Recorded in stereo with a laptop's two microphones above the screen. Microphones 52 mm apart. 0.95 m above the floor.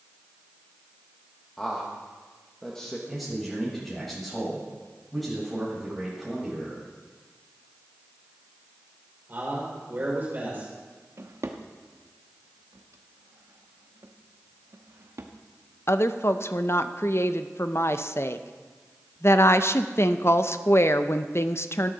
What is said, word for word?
Ah, that's Hence they journeyed to Jackson's Hole, which is a fork of the Great Columbia River. Ah, where was Bess? Other folks were not created for my sake, that I should think all square when things turn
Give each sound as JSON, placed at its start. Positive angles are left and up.
{"t": 1.6, "sound": "a man speaking", "side_deg": 10, "distance_m": 1.2}
{"t": 3.1, "sound": "a man speaking", "side_deg": 5, "distance_m": 4.5}
{"t": 9.3, "sound": "a man speaking", "side_deg": -40, "distance_m": 4.0}
{"t": 11.2, "sound": "a drawer", "side_deg": -70, "distance_m": 0.8}
{"t": 15.9, "sound": "a woman speaking", "side_deg": 55, "distance_m": 0.5}